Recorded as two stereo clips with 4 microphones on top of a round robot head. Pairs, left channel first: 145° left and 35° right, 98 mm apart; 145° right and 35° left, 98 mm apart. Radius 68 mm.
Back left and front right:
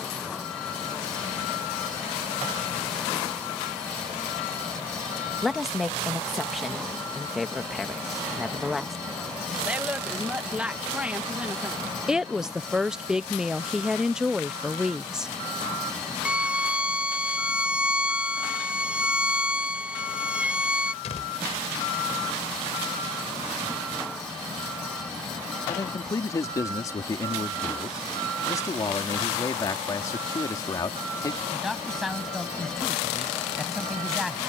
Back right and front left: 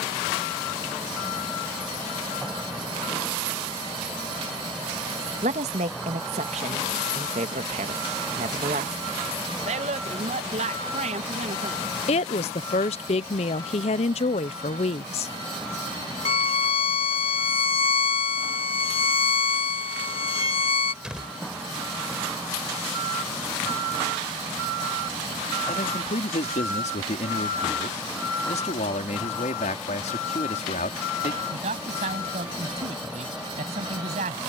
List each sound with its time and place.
5.4 s a woman speaking: 55° left
9.6 s a woman speaking: 40° left
12.1 s a woman speaking: 120° right
16.2 s a violin: 115° right
21.0 s a door slam: 120° left
25.7 s a man speaking: 155° right
31.5 s a man speaking: 50° left